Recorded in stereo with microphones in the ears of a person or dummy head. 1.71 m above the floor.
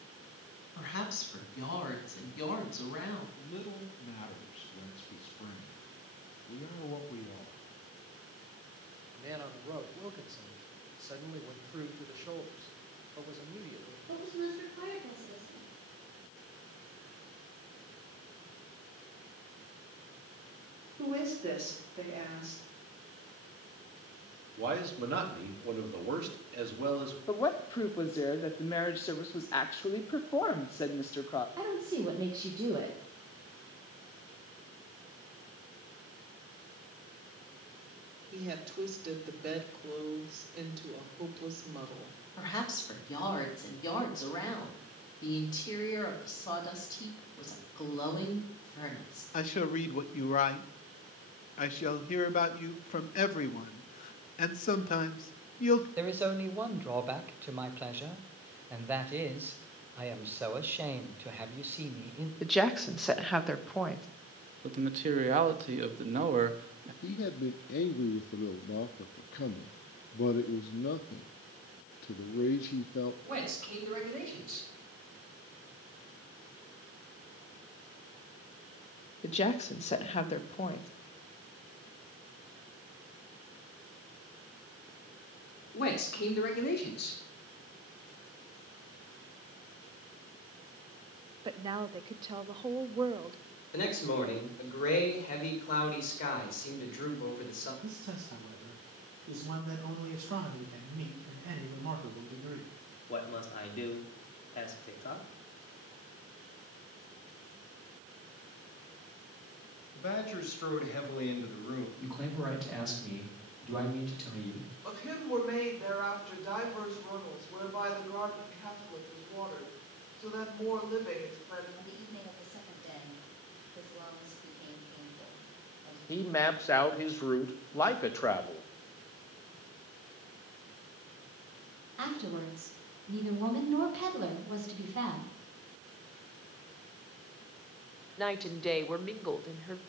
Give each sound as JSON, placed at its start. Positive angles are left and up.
{"t": 0.8, "sound": "a woman speaking", "side_deg": 55, "distance_m": 2.5}
{"t": 3.4, "sound": "a man speaking", "side_deg": 30, "distance_m": 1.0}
{"t": 9.1, "sound": "a man speaking", "side_deg": -20, "distance_m": 1.4}
{"t": 14.1, "sound": "a woman speaking", "side_deg": -55, "distance_m": 3.5}
{"t": 21.0, "sound": "a woman speaking", "side_deg": -35, "distance_m": 4.0}
{"t": 24.6, "sound": "a man speaking", "side_deg": -60, "distance_m": 1.6}
{"t": 27.3, "sound": "a woman speaking", "side_deg": 15, "distance_m": 0.7}
{"t": 31.6, "sound": "a woman speaking", "side_deg": -20, "distance_m": 1.4}
{"t": 38.3, "sound": "a woman speaking", "side_deg": -65, "distance_m": 3.0}
{"t": 42.4, "sound": "a woman speaking", "side_deg": 20, "distance_m": 2.5}
{"t": 49.3, "sound": "a man speaking", "side_deg": 40, "distance_m": 0.7}
{"t": 56.0, "sound": "a man speaking", "side_deg": -10, "distance_m": 1.1}
{"t": 62.4, "sound": "a woman speaking", "side_deg": 0, "distance_m": 0.9}
{"t": 64.6, "sound": "a man speaking", "side_deg": -40, "distance_m": 0.9}
{"t": 67.0, "sound": "a man speaking", "side_deg": 60, "distance_m": 0.5}
{"t": 73.2, "sound": "a man speaking", "side_deg": -50, "distance_m": 5.5}
{"t": 79.2, "sound": "a woman speaking", "side_deg": 30, "distance_m": 0.7}
{"t": 85.7, "sound": "a man speaking", "side_deg": 50, "distance_m": 1.2}
{"t": 91.5, "sound": "a woman speaking", "side_deg": -25, "distance_m": 0.6}
{"t": 93.7, "sound": "a man speaking", "side_deg": 40, "distance_m": 2.5}
{"t": 97.8, "sound": "a man speaking", "side_deg": -80, "distance_m": 1.8}
{"t": 103.1, "sound": "a man speaking", "side_deg": 35, "distance_m": 1.5}
{"t": 110.0, "sound": "a man speaking", "side_deg": 50, "distance_m": 2.0}
{"t": 112.0, "sound": "a man speaking", "side_deg": 0, "distance_m": 4.0}
{"t": 114.8, "sound": "a woman speaking", "side_deg": 0, "distance_m": 5.5}
{"t": 121.7, "sound": "a woman speaking", "side_deg": -25, "distance_m": 3.5}
{"t": 126.1, "sound": "a man speaking", "side_deg": 15, "distance_m": 0.9}
{"t": 132.0, "sound": "a woman speaking", "side_deg": -70, "distance_m": 2.0}
{"t": 138.2, "sound": "a woman speaking", "side_deg": 5, "distance_m": 0.8}